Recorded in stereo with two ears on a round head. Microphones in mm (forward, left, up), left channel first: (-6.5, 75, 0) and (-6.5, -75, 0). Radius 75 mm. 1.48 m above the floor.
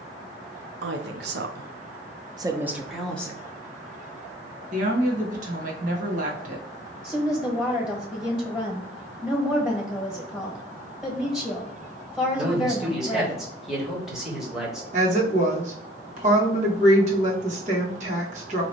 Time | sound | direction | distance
0.8 | a woman speaking | 85° right | 0.9 m
4.7 | a woman speaking | 50° right (ahead or behind) | 1.3 m
7.0 | a woman speaking | 5° left (ahead or behind) | 1.1 m
12.4 | a man speaking | 5° right (ahead or behind) | 1.5 m
14.9 | a woman speaking | 45° right (ahead or behind) | 1.5 m